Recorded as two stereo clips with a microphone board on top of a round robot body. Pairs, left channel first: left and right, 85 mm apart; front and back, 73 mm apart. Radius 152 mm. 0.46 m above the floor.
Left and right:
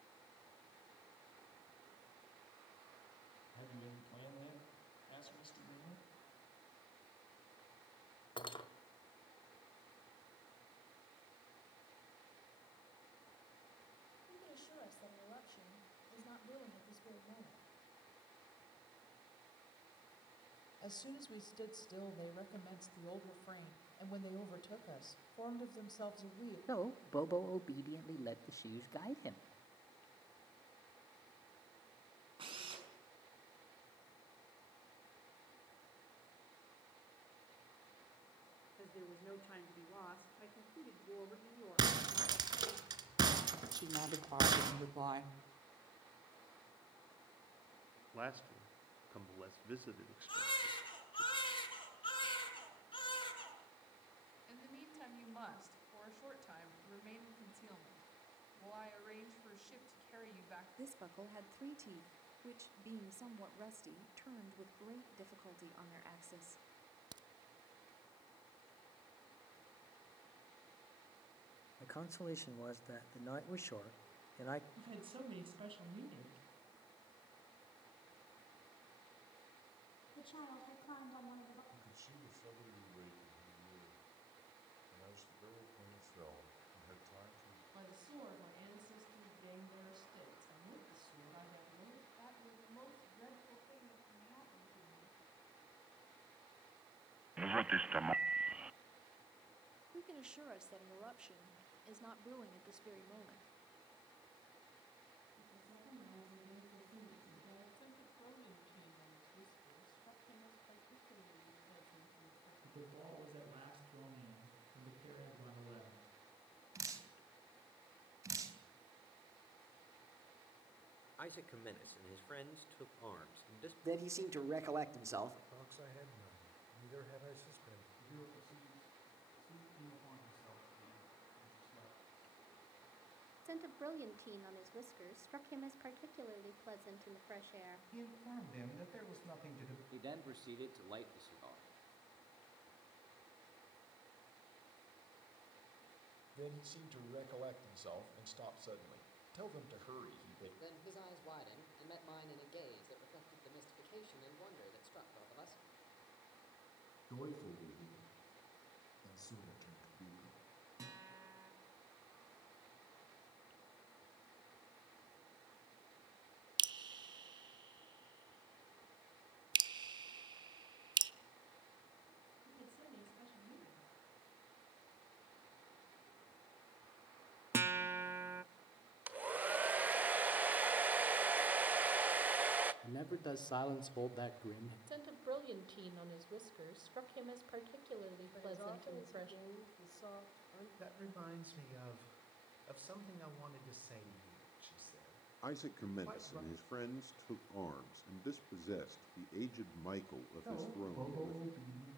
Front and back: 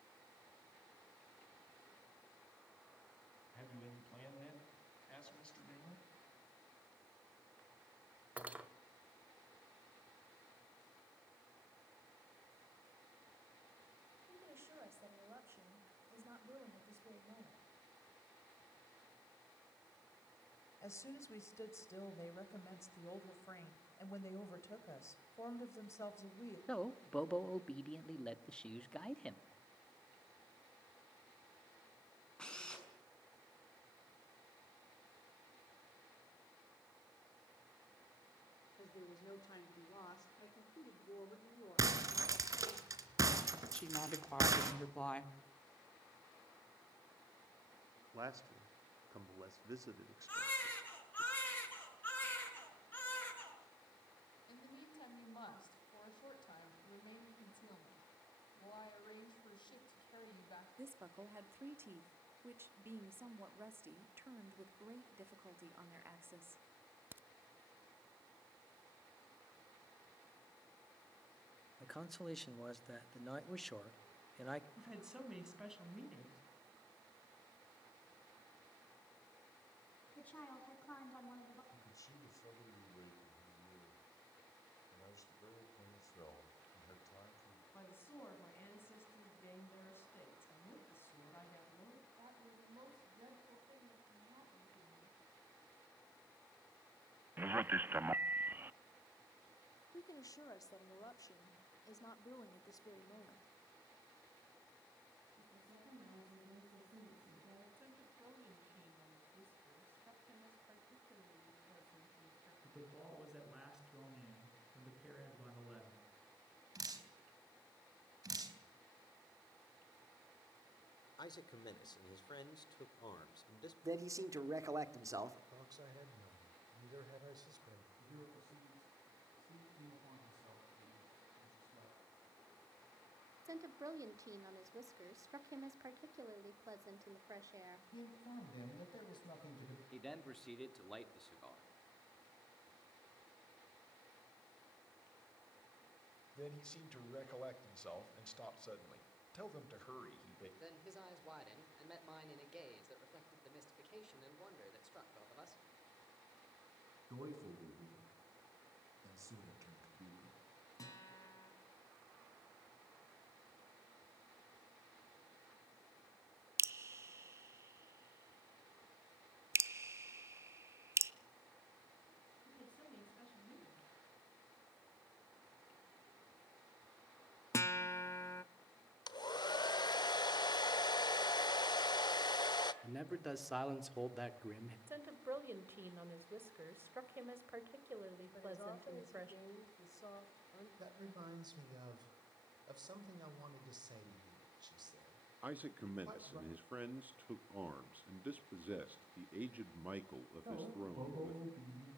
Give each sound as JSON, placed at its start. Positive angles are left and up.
{"t": 3.5, "sound": "a man speaking", "azimuth_deg": 80, "distance_m": 6.5}
{"t": 8.4, "sound": "cutlery clinking", "azimuth_deg": 110, "distance_m": 1.7}
{"t": 14.3, "sound": "a woman speaking", "azimuth_deg": 125, "distance_m": 4.0}
{"t": 20.8, "sound": "a woman speaking", "azimuth_deg": 55, "distance_m": 3.0}
{"t": 26.7, "sound": "a man speaking", "azimuth_deg": 75, "distance_m": 1.4}
{"t": 32.4, "sound": "a drill", "azimuth_deg": -75, "distance_m": 7.0}
{"t": 38.8, "sound": "a woman speaking", "azimuth_deg": 25, "distance_m": 2.5}
{"t": 41.8, "sound": "breaking glass", "azimuth_deg": -135, "distance_m": 2.5}
{"t": 43.7, "sound": "a woman speaking", "azimuth_deg": -70, "distance_m": 2.0}
{"t": 48.1, "sound": "a man speaking", "azimuth_deg": -160, "distance_m": 1.4}
{"t": 50.3, "sound": "a baby crying", "azimuth_deg": 70, "distance_m": 7.0}
{"t": 54.5, "sound": "a woman speaking", "azimuth_deg": -5, "distance_m": 3.5}
{"t": 60.8, "sound": "a woman speaking", "azimuth_deg": -135, "distance_m": 1.7}
{"t": 67.1, "sound": "a crack", "azimuth_deg": -120, "distance_m": 0.9}
{"t": 71.8, "sound": "a man speaking", "azimuth_deg": 85, "distance_m": 1.4}
{"t": 74.8, "sound": "a woman speaking", "azimuth_deg": -95, "distance_m": 4.5}
{"t": 80.2, "sound": "a woman speaking", "azimuth_deg": 70, "distance_m": 7.5}
{"t": 81.7, "sound": "a man speaking", "azimuth_deg": -40, "distance_m": 4.0}
{"t": 87.7, "sound": "a woman speaking", "azimuth_deg": -60, "distance_m": 6.5}
{"t": 92.2, "sound": "a woman speaking", "azimuth_deg": 160, "distance_m": 4.0}
{"t": 97.4, "sound": "a man speaking", "azimuth_deg": -160, "distance_m": 0.7}
{"t": 99.9, "sound": "a woman speaking", "azimuth_deg": -15, "distance_m": 2.0}
{"t": 105.4, "sound": "a woman speaking", "azimuth_deg": -140, "distance_m": 9.5}
{"t": 107.8, "sound": "a woman speaking", "azimuth_deg": 120, "distance_m": 4.5}
{"t": 112.6, "sound": "a man speaking", "azimuth_deg": -95, "distance_m": 7.5}
{"t": 116.8, "sound": "dripping", "azimuth_deg": -145, "distance_m": 4.0}
{"t": 121.2, "sound": "a man speaking", "azimuth_deg": 20, "distance_m": 1.7}
{"t": 123.8, "sound": "a man speaking", "azimuth_deg": -140, "distance_m": 1.8}
{"t": 125.5, "sound": "a man speaking", "azimuth_deg": -155, "distance_m": 2.5}
{"t": 128.0, "sound": "a man speaking", "azimuth_deg": 160, "distance_m": 5.5}
{"t": 133.4, "sound": "a woman speaking", "azimuth_deg": -145, "distance_m": 1.7}
{"t": 137.9, "sound": "a man speaking", "azimuth_deg": 10, "distance_m": 4.0}
{"t": 139.9, "sound": "a man speaking", "azimuth_deg": -80, "distance_m": 2.0}
{"t": 146.3, "sound": "a man speaking", "azimuth_deg": -75, "distance_m": 2.5}
{"t": 150.6, "sound": "a man speaking", "azimuth_deg": 100, "distance_m": 2.5}
{"t": 157.1, "sound": "a man speaking", "azimuth_deg": 135, "distance_m": 4.5}
{"t": 160.8, "sound": "a guitar", "azimuth_deg": -40, "distance_m": 6.0}
{"t": 166.6, "sound": "dripping", "azimuth_deg": -125, "distance_m": 0.6}
{"t": 172.4, "sound": "a woman speaking", "azimuth_deg": -70, "distance_m": 7.0}
{"t": 177.5, "sound": "a guitar", "azimuth_deg": -40, "distance_m": 1.0}
{"t": 179.1, "sound": "a hair dryer", "azimuth_deg": -20, "distance_m": 1.2}
{"t": 182.8, "sound": "a man speaking", "azimuth_deg": 95, "distance_m": 2.0}
{"t": 184.9, "sound": "a woman speaking", "azimuth_deg": -120, "distance_m": 2.5}
{"t": 188.3, "sound": "a woman speaking", "azimuth_deg": 45, "distance_m": 3.0}
{"t": 190.8, "sound": "a man speaking", "azimuth_deg": -165, "distance_m": 3.0}
{"t": 195.4, "sound": "a man speaking", "azimuth_deg": 120, "distance_m": 0.9}
{"t": 200.4, "sound": "a man speaking", "azimuth_deg": -160, "distance_m": 5.0}